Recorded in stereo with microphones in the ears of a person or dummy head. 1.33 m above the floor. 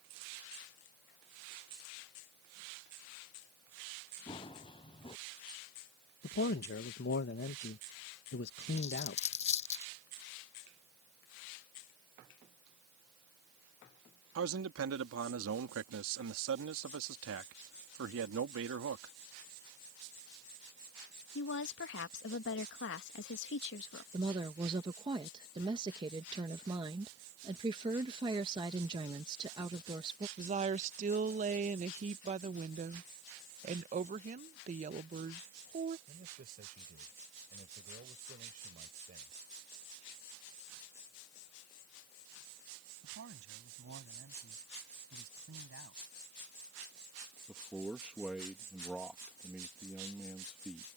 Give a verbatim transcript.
The porringer was more than empty. It was cleaned out. Tarzan depended upon his own quickness and the suddenness of his attack, for he had no bait or hook. He was, perhaps, of a better class, as his features were. The mother was of a quiet, domesticated turn of mind, and preferred fireside enjoyments to out-of-door sport. Desire still lay in a heap by the window, and over him the yellow bird poured. And if this said she did, and if the girl was willing, she might stay. The porringer was more than empty. It was cleaned out. The floor swayed and rocked beneath the young man's feet.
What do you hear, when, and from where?
4.3 s running footsteps: 30° left (ahead or behind)
6.2 s a man speaking: 65° left (ahead or behind)
8.8 s a dropped coin: 40° left (ahead or behind)
14.3 s a man speaking: 75° right (ahead or behind)
21.4 s a woman speaking: 70° left (ahead or behind)
24.1 s a woman speaking: 20° right (ahead or behind)
30.4 s a woman speaking: 40° right (ahead or behind)
36.1 s a man speaking: 45° right (ahead or behind)
43.0 s a man speaking: 65° right (ahead or behind)
47.5 s a man speaking: 5° right (ahead or behind)